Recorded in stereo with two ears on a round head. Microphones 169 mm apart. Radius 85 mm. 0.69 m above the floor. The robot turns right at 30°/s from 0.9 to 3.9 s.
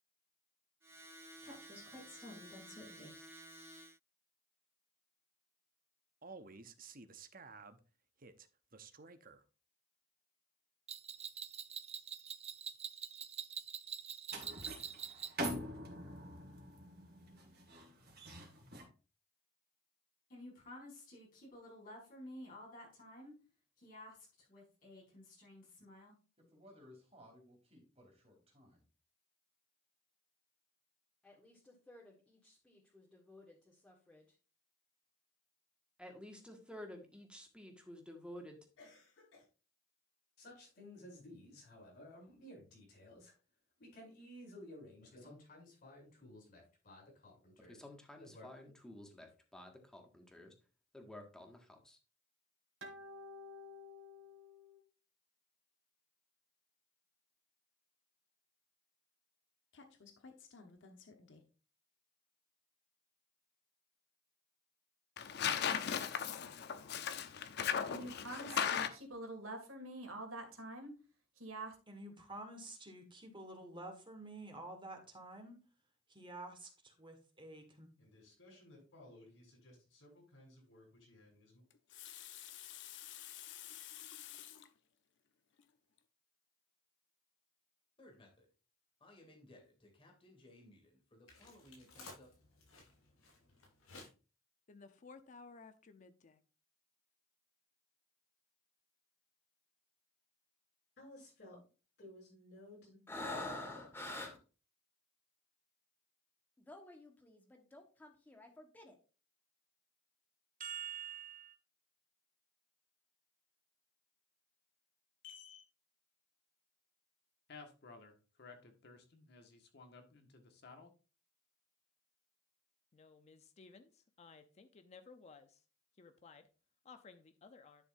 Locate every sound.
1.4 s a woman speaking: 20° right, 6.5 m; by 3.2 s 35° left, 6.5 m
6.2 s a man speaking: 45° right (ahead or behind), 0.7 m
10.9 s a bell: 30° right (ahead or behind), 0.5 m
14.3 s a door slam: 55° right (ahead or behind), 2.5 m
20.3 s a woman speaking: 45° left (ahead or behind), 4.5 m
26.4 s a man speaking: 30° right (ahead or behind), 3 m
31.2 s a woman speaking: 5° left (ahead or behind), 1.8 m
36.0 s a woman speaking: 5° right (ahead or behind), 1.6 m
38.8 s a cough: 75° left (ahead or behind), 6 m
40.4 s a man speaking: 50° left (ahead or behind), 8 m
45.0 s a man speaking: 45° left (ahead or behind), 6.5 m
47.6 s a man speaking: 5° left (ahead or behind), 1.7 m
52.8 s a guitar: 70° right (ahead or behind), 2.0 m
59.7 s a woman speaking: 70° left (ahead or behind), 1.2 m
65.2 s tearing paper: 55° left (ahead or behind), 0.8 m
67.9 s a woman speaking: 80° right, 2.5 m
71.9 s a woman speaking: 25° right (ahead or behind), 1.8 m
78.0 s a man speaking: 70° left (ahead or behind), 7.5 m
81.7 s a running tap: 65° left (ahead or behind), 0.8 m
88.0 s a man speaking: 25° left (ahead or behind), 2.5 m
91.3 s footsteps: 85° left, 8 m
94.7 s a woman speaking: 40° left (ahead or behind), 0.8 m
101.0 s a woman speaking: 60° left (ahead or behind), 7.5 m
103.1 s breathing: 15° left (ahead or behind), 2 m
106.6 s a woman speaking: 10° left (ahead or behind), 1.4 m
110.6 s a chime: 45° right (ahead or behind), 0.7 m
115.2 s a chime: 60° left (ahead or behind), 1.8 m
117.5 s a man speaking: 55° left (ahead or behind), 1.6 m
122.9 s a woman speaking: 35° left (ahead or behind), 0.8 m